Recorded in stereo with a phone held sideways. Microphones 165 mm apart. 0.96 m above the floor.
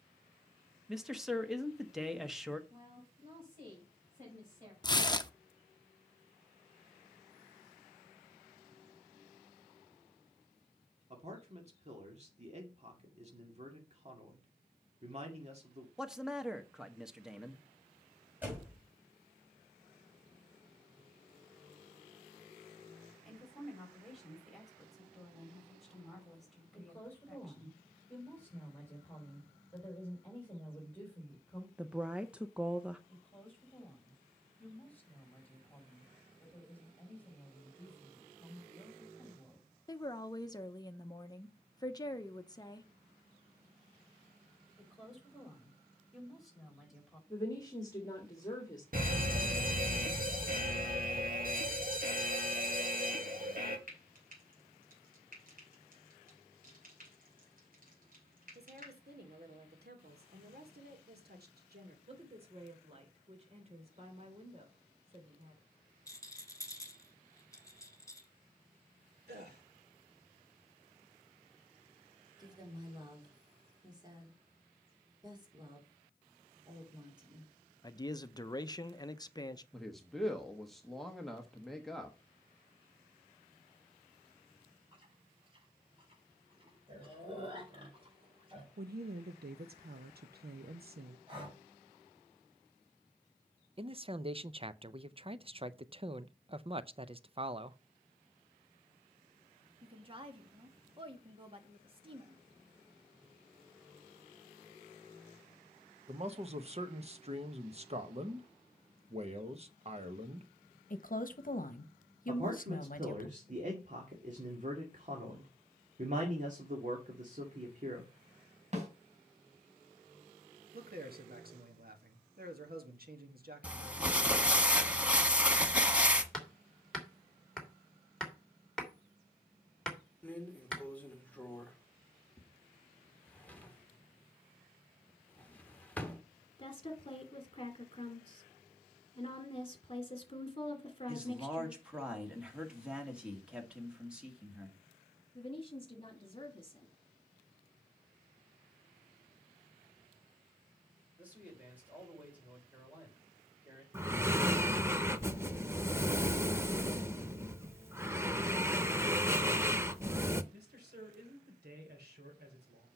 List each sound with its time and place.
0.9 s a man speaking: centre (ahead or behind), 1.1 m
2.7 s a woman speaking: 25° right (ahead or behind), 6 m
4.8 s tearing paper: 25° left (ahead or behind), 0.6 m
11.1 s a man speaking: 40° right (ahead or behind), 2.0 m
16.0 s a man speaking: 5° right (ahead or behind), 1.0 m
18.4 s a door slam: 10° right (ahead or behind), 4.5 m
23.2 s a woman speaking: centre (ahead or behind), 4.5 m
26.7 s a woman speaking: 10° left (ahead or behind), 4 m
31.8 s a woman speaking: 5° right (ahead or behind), 0.5 m
33.1 s a woman speaking: 10° left (ahead or behind), 5 m
39.9 s a woman speaking: 25° left (ahead or behind), 0.9 m
44.8 s a woman speaking: centre (ahead or behind), 4.5 m
47.3 s a woman speaking: 25° left (ahead or behind), 1.8 m
48.9 s a fire alarm: 60° right (ahead or behind), 2 m
53.9 s frying: 60° right (ahead or behind), 3.5 m
58.5 s a woman speaking: 75° right (ahead or behind), 2 m
62.1 s a woman speaking: 40° right (ahead or behind), 3 m
66.1 s a rattle: 20° left (ahead or behind), 1.6 m
69.3 s a gasp: 80° right, 3 m
72.4 s a woman speaking: 25° right (ahead or behind), 3 m
77.8 s a man speaking: 25° left (ahead or behind), 0.6 m
79.7 s a man speaking: centre (ahead or behind), 1.0 m
84.9 s chewing: 35° right (ahead or behind), 4 m
88.8 s a woman speaking: 70° right (ahead or behind), 0.5 m
91.3 s breathing: 30° right (ahead or behind), 4.5 m
93.8 s a man speaking: 35° right (ahead or behind), 0.5 m
99.8 s a woman speaking: 35° right (ahead or behind), 1.8 m
106.1 s a man speaking: 40° right (ahead or behind), 1.1 m
110.9 s a woman speaking: 55° left (ahead or behind), 1.0 m
112.3 s a man speaking: 50° right (ahead or behind), 2 m
118.7 s a snare drum: 45° right (ahead or behind), 4.5 m
120.7 s a man speaking: 65° right (ahead or behind), 1.9 m
123.6 s crumpling: 10° right (ahead or behind), 1.4 m
126.3 s hammering: 5° left (ahead or behind), 2.5 m
130.2 s a drawer: 10° left (ahead or behind), 1.3 m
136.6 s a woman speaking: 35° left (ahead or behind), 2.5 m
141.1 s a man speaking: 5° right (ahead or behind), 2 m
145.3 s a woman speaking: 30° left (ahead or behind), 2 m
151.2 s a man speaking: 10° right (ahead or behind), 4.5 m
153.9 s breathing: 15° right (ahead or behind), 0.7 m
160.5 s a man speaking: 80° right, 3.5 m